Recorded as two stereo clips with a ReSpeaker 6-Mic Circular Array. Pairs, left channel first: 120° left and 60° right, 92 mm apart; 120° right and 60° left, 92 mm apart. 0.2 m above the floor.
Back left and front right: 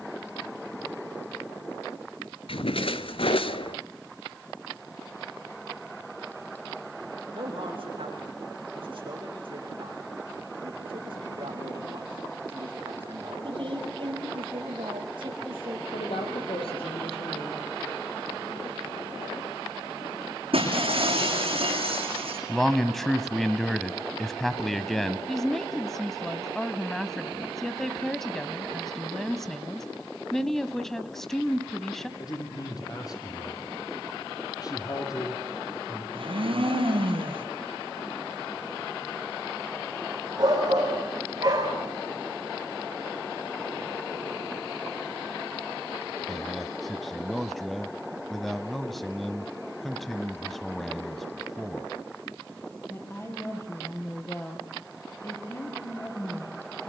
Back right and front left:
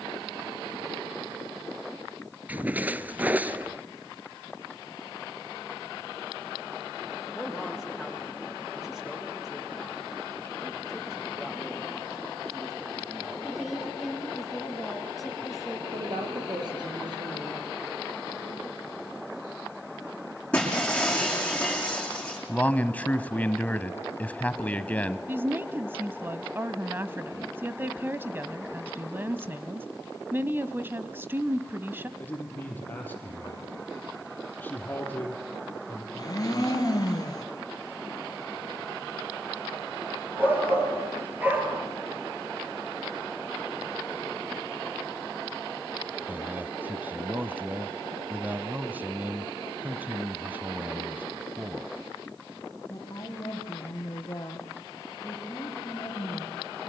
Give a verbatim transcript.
Long in truth we endured it, if happily again. These naked sea slugs are hermaphrodites, yet they pair together, as do land snails, many of which have extremely pretty shells. I didn't mean to ask you that. She halted. The half-tipsy Nozdrev, without noticing them, continued his harangue as before. But I love you, I know well. If you command me, I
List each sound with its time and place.
2.5 s a splash: 130° left, 0.8 m
7.3 s a man speaking: 25° right, 9.5 m
13.4 s a woman speaking: 30° right, 5.5 m
15.9 s a woman speaking: 100° left, 6.5 m
20.5 s breaking glass: 40° right, 6.5 m
22.5 s a man speaking: 160° right, 1.1 m
25.3 s a woman speaking: 40° left, 1.1 m
32.2 s a man speaking: 170° left, 5.5 m
36.1 s a blender: 70° right, 3.5 m
40.4 s a shout: 10° right, 5.5 m
46.3 s a man speaking: 35° left, 1.0 m
52.9 s a woman speaking: 175° right, 5.5 m